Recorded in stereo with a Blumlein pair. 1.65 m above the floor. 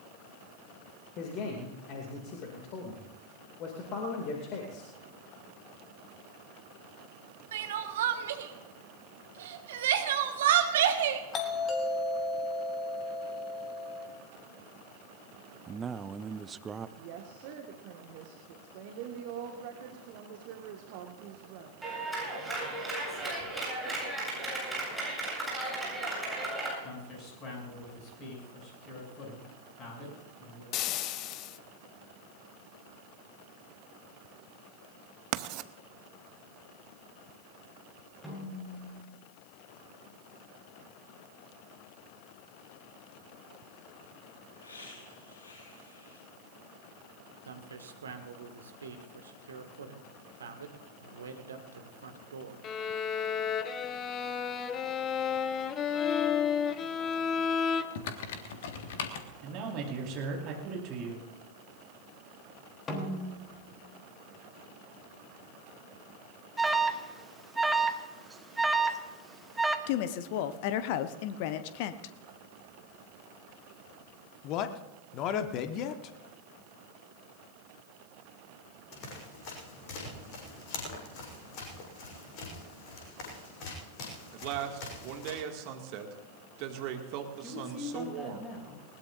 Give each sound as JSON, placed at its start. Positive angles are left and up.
{"t": 1.2, "sound": "a man speaking", "azimuth_deg": 40, "distance_m": 2.5}
{"t": 7.5, "sound": "crying", "azimuth_deg": -60, "distance_m": 1.5}
{"t": 11.3, "sound": "a doorbell", "azimuth_deg": 25, "distance_m": 2.5}
{"t": 15.7, "sound": "a man speaking", "azimuth_deg": -20, "distance_m": 0.7}
{"t": 17.0, "sound": "a woman speaking", "azimuth_deg": -50, "distance_m": 1.7}
{"t": 21.8, "sound": "a clap", "azimuth_deg": -5, "distance_m": 9.0}
{"t": 26.8, "sound": "a man speaking", "azimuth_deg": 30, "distance_m": 7.0}
{"t": 30.7, "sound": "frying", "azimuth_deg": 40, "distance_m": 0.7}
{"t": 35.3, "sound": "writing", "azimuth_deg": -40, "distance_m": 0.6}
{"t": 38.2, "sound": "a snare drum", "azimuth_deg": 5, "distance_m": 9.0}
{"t": 44.6, "sound": "laughter", "azimuth_deg": 65, "distance_m": 7.0}
{"t": 47.5, "sound": "a man speaking", "azimuth_deg": -70, "distance_m": 1.9}
{"t": 52.6, "sound": "a violin", "azimuth_deg": 30, "distance_m": 0.9}
{"t": 58.0, "sound": "typing on a keyboard", "azimuth_deg": 55, "distance_m": 1.6}
{"t": 59.4, "sound": "a man speaking", "azimuth_deg": -40, "distance_m": 4.5}
{"t": 62.9, "sound": "a snare drum", "azimuth_deg": 25, "distance_m": 3.0}
{"t": 66.6, "sound": "an alarm", "azimuth_deg": -5, "distance_m": 1.3}
{"t": 69.9, "sound": "a woman speaking", "azimuth_deg": 45, "distance_m": 1.0}
{"t": 74.4, "sound": "a man speaking", "azimuth_deg": 40, "distance_m": 1.3}
{"t": 78.9, "sound": "running footsteps", "azimuth_deg": 45, "distance_m": 5.5}
{"t": 84.3, "sound": "a man speaking", "azimuth_deg": -45, "distance_m": 2.0}
{"t": 87.4, "sound": "a woman speaking", "azimuth_deg": 15, "distance_m": 7.0}